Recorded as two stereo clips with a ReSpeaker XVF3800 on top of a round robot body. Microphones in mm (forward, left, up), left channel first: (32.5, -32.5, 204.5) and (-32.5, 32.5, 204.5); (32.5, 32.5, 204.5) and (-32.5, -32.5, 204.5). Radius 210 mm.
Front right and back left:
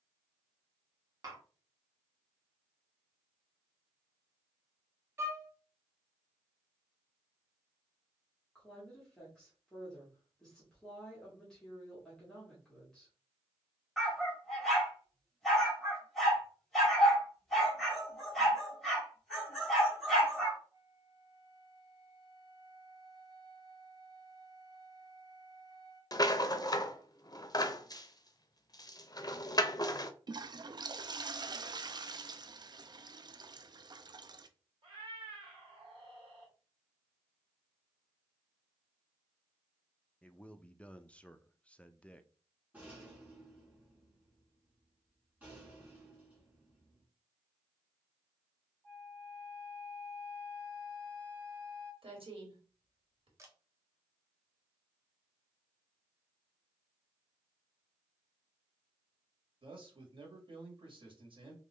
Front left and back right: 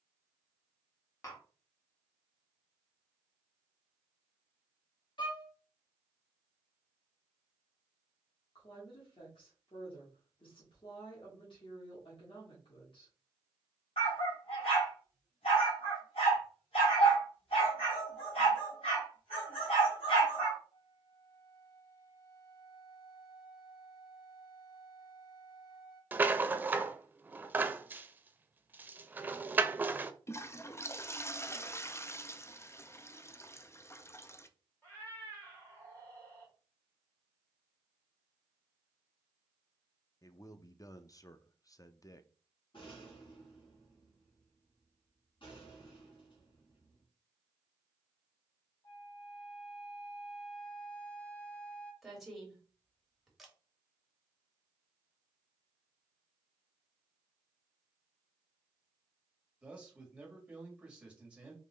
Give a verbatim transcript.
Climate affects further the supply of material economic goods. "It will be done, sir," said Dick. Thirteen. Thus, with never-failing persistence and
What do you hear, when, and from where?
1.2 s tapping: 95° left, 2 m
5.2 s a violin: 75° left, 1.1 m
8.6 s a woman speaking: 40° left, 1.8 m
14.0 s a dog barking: 45° left, 2.5 m
20.7 s a flute: 90° left, 1.0 m
26.1 s a rattle: 70° right, 0.7 m
30.3 s a toilet flushing: 100° left, 0.5 m
34.8 s a cat meowing: 110° left, 1.9 m
40.2 s a man speaking: 25° left, 0.6 m
42.7 s a rattle: 65° left, 2.5 m
48.8 s a flute: 25° left, 2 m
52.0 s a woman speaking: 135° left, 2 m
53.4 s a camera shutter: 140° left, 1.3 m
59.6 s a man speaking: 145° left, 1.9 m